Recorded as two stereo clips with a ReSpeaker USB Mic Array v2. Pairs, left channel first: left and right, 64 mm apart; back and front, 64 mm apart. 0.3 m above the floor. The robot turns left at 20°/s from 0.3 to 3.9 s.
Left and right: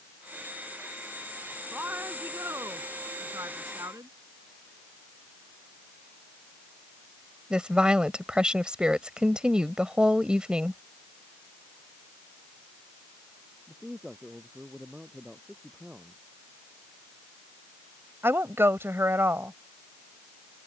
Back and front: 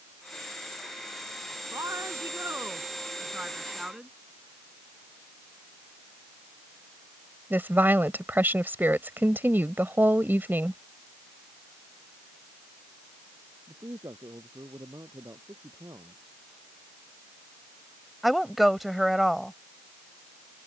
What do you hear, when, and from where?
1.7 s a woman speaking: 30° right; by 4.1 s 75° right
7.5 s a woman speaking: 25° right
13.7 s a man speaking: 10° right
18.2 s a woman speaking: 85° right